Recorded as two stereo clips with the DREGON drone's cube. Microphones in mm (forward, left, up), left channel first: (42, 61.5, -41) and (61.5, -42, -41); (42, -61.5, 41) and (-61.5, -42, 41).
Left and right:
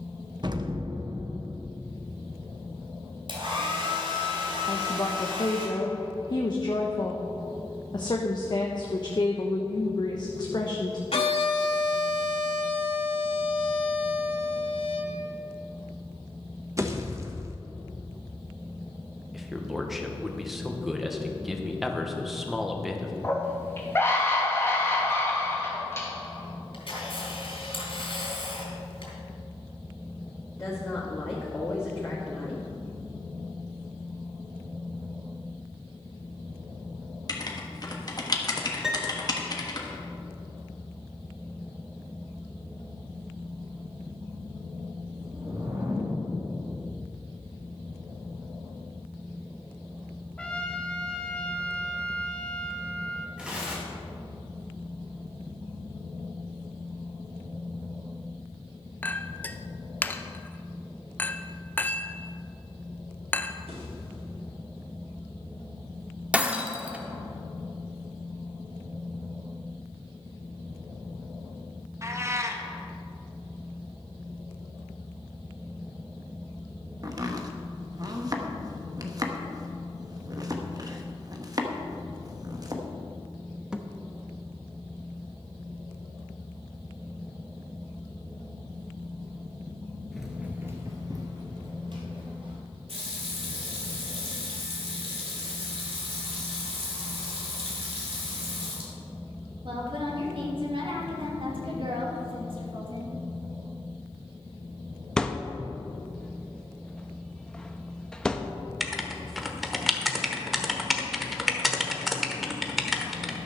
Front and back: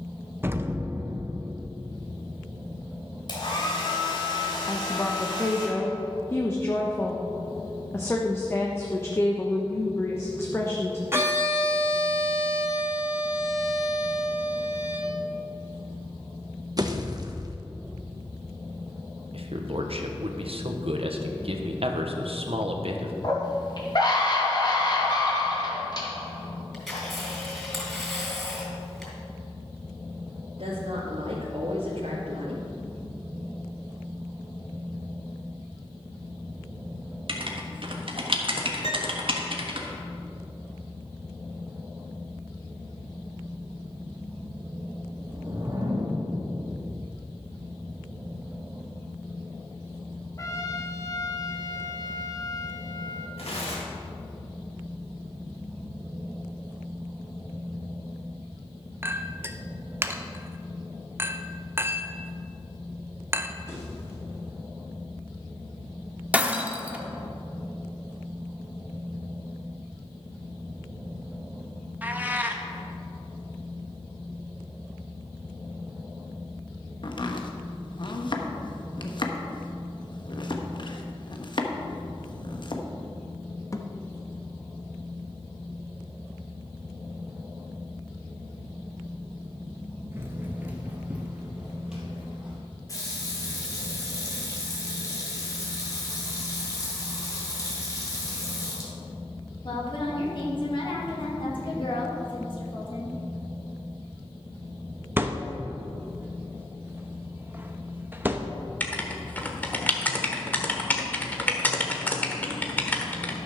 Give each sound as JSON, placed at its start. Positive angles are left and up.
{"t": 0.4, "sound": "an explosion", "azimuth_deg": -120, "distance_m": 0.8}
{"t": 3.3, "sound": "a hair dryer", "azimuth_deg": -50, "distance_m": 2.5}
{"t": 4.7, "sound": "a woman speaking", "azimuth_deg": 55, "distance_m": 1.0}
{"t": 11.1, "sound": "a violin", "azimuth_deg": 105, "distance_m": 2.5}
{"t": 16.8, "sound": "a pop", "azimuth_deg": -140, "distance_m": 1.1}
{"t": 19.3, "sound": "a man speaking", "azimuth_deg": -170, "distance_m": 1.3}
{"t": 23.2, "sound": "a scream", "azimuth_deg": 35, "distance_m": 2.5}
{"t": 26.7, "sound": "a camera shutter", "azimuth_deg": 75, "distance_m": 4.0}
{"t": 30.6, "sound": "a woman speaking", "azimuth_deg": 165, "distance_m": 2.0}
{"t": 37.3, "sound": "writing", "azimuth_deg": 145, "distance_m": 1.3}
{"t": 38.8, "sound": "a piano", "azimuth_deg": 5, "distance_m": 1.9}
{"t": 45.0, "sound": "a whoosh", "azimuth_deg": -135, "distance_m": 2.5}
{"t": 50.4, "sound": "a trumpet", "azimuth_deg": 25, "distance_m": 1.0}
{"t": 53.4, "sound": "tearing paper", "azimuth_deg": 0, "distance_m": 2.5}
{"t": 59.0, "sound": "a clink", "azimuth_deg": 150, "distance_m": 0.5}
{"t": 63.7, "sound": "a pop", "azimuth_deg": -75, "distance_m": 3.5}
{"t": 66.3, "sound": "breaking glass", "azimuth_deg": -140, "distance_m": 1.0}
{"t": 72.0, "sound": "a cat meowing", "azimuth_deg": -125, "distance_m": 0.9}
{"t": 77.0, "sound": "chopping", "azimuth_deg": -35, "distance_m": 1.0}
{"t": 83.7, "sound": "a thud", "azimuth_deg": -5, "distance_m": 0.8}
{"t": 90.1, "sound": "running footsteps", "azimuth_deg": 180, "distance_m": 1.5}
{"t": 92.9, "sound": "a running tap", "azimuth_deg": -65, "distance_m": 2.5}
{"t": 99.6, "sound": "a woman speaking", "azimuth_deg": -45, "distance_m": 2.5}
{"t": 105.2, "sound": "a thud", "azimuth_deg": 170, "distance_m": 0.7}
{"t": 108.8, "sound": "writing", "azimuth_deg": 10, "distance_m": 1.1}